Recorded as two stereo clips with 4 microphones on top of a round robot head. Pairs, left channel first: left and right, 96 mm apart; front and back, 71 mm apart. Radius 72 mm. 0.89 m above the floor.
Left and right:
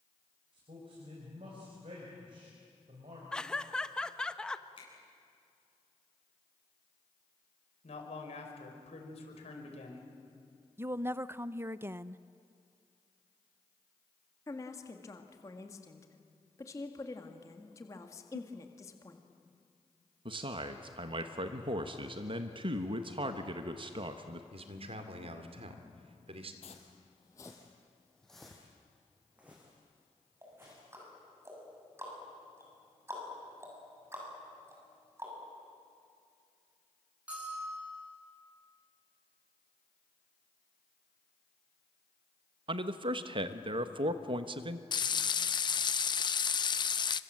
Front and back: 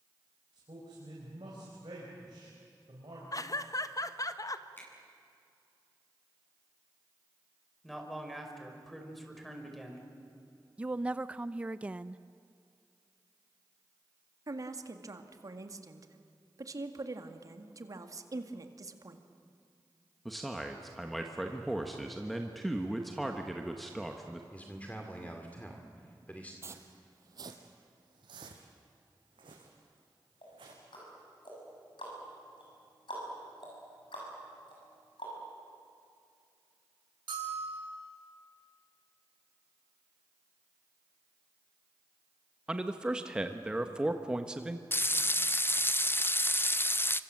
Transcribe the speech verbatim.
Spokesmen must vanish the mark. Not long after, Prudence returned again. You will never come here again. Her mask had dropped for an instant, but she had put it on again, to Ralph's infinite disappointment. Besides, I might frighten horses, and then, too, it's hard to get a good start from the... He's been traveling out of town, but he's... Under the first head, there are four points of in...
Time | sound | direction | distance
0.5 | a man speaking | 135° right | 5 m
3.3 | laughter | 10° left | 1.3 m
4.8 | a finger snap | 60° left | 9.5 m
7.8 | a man speaking | 90° left | 5 m
10.8 | a woman speaking | 125° right | 0.5 m
14.5 | a woman speaking | 150° left | 1.9 m
20.2 | a man speaking | 90° right | 1.2 m
24.5 | a man speaking | 75° right | 2.5 m
26.6 | footsteps | 130° left | 2 m
30.4 | ticking | 30° right | 7 m
37.3 | a bell | 170° right | 7 m
42.7 | a man speaking | 100° right | 1.2 m
44.9 | frying | 55° left | 0.7 m